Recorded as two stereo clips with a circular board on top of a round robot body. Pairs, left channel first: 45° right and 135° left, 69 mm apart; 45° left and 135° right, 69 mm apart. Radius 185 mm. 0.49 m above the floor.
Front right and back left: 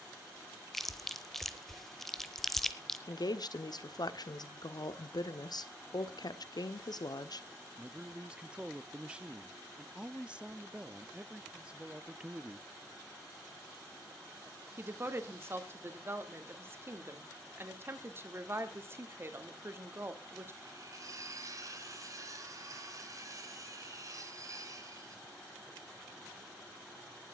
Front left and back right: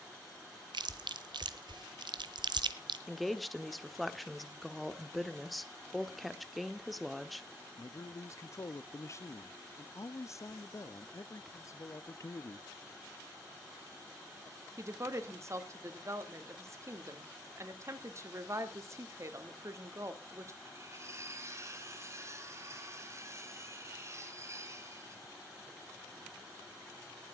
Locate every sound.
0.7 s chewing: 130° right, 0.8 m
3.1 s a woman speaking: 45° right, 1.4 m
7.8 s a man speaking: 65° left, 0.9 m
14.8 s a woman speaking: 175° right, 2 m
20.6 s cutlery clinking: 175° left, 2.5 m